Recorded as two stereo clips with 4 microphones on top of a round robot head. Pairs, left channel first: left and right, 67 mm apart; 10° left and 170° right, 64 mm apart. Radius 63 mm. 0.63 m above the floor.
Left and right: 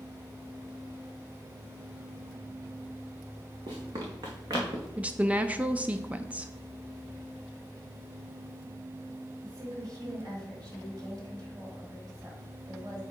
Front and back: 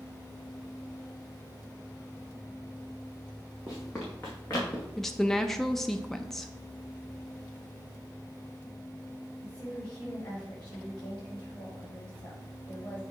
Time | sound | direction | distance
3.7 | running footsteps | 70° right | 2 m
5.0 | a woman speaking | 65° right | 0.6 m
9.4 | a woman speaking | 60° right | 4 m